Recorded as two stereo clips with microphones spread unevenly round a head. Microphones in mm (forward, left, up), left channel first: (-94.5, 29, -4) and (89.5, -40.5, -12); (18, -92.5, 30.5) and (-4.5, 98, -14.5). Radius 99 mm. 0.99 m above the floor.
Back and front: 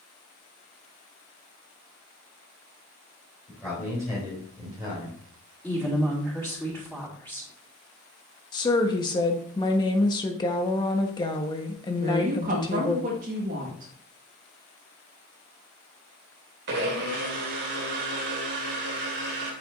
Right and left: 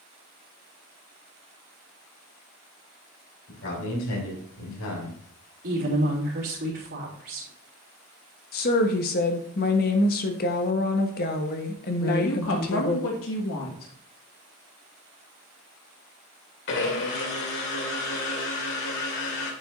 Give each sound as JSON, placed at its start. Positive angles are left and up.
{"t": 3.5, "sound": "a man speaking", "azimuth_deg": -120, "distance_m": 4.0}
{"t": 5.6, "sound": "a woman speaking", "azimuth_deg": 70, "distance_m": 3.5}
{"t": 8.5, "sound": "a woman speaking", "azimuth_deg": -130, "distance_m": 1.3}
{"t": 12.0, "sound": "a woman speaking", "azimuth_deg": -65, "distance_m": 1.6}
{"t": 16.7, "sound": "a blender", "azimuth_deg": -55, "distance_m": 2.0}